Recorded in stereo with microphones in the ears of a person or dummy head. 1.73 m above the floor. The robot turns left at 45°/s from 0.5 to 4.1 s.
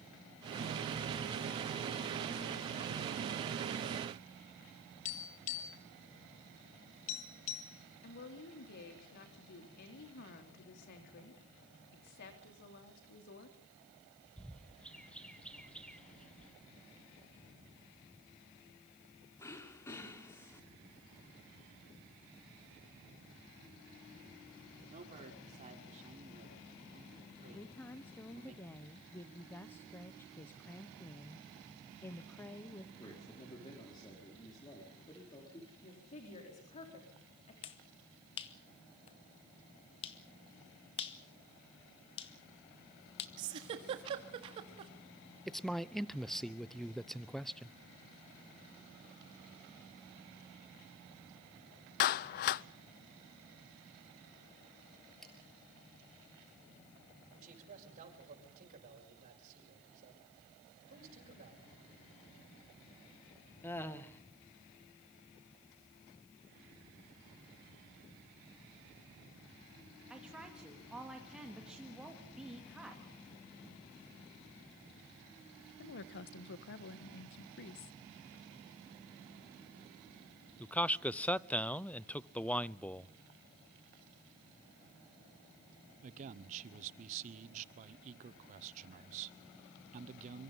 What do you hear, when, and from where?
5.0 s tapping: 45° left (ahead or behind), 3 m
8.0 s a woman speaking: 60° left (ahead or behind), 3 m
14.4 s a bird: 5° left (ahead or behind), 1.3 m
19.4 s throat clearing: 20° left (ahead or behind), 1.8 m
24.9 s a man speaking: 45° right (ahead or behind), 6 m
27.5 s a woman speaking: 15° left (ahead or behind), 0.7 m
33.0 s a man speaking: 20° left (ahead or behind), 4.5 m
35.8 s a woman speaking: 40° left (ahead or behind), 4 m
37.6 s a finger snap: 30° left (ahead or behind), 0.7 m
43.4 s a giggle: 35° right (ahead or behind), 1.5 m
45.5 s a man speaking: centre (ahead or behind), 0.7 m
52.0 s a clap: 55° left (ahead or behind), 0.6 m
55.2 s dishes clattering: centre (ahead or behind), 4 m
57.3 s a man speaking: 45° right (ahead or behind), 6.5 m
63.6 s laughter: 10° left (ahead or behind), 1.8 m
70.1 s a woman speaking: 5° right (ahead or behind), 2 m
75.8 s a woman speaking: 60° left (ahead or behind), 1.2 m
80.6 s a man speaking: 5° left (ahead or behind), 0.6 m
86.0 s a man speaking: 40° right (ahead or behind), 0.8 m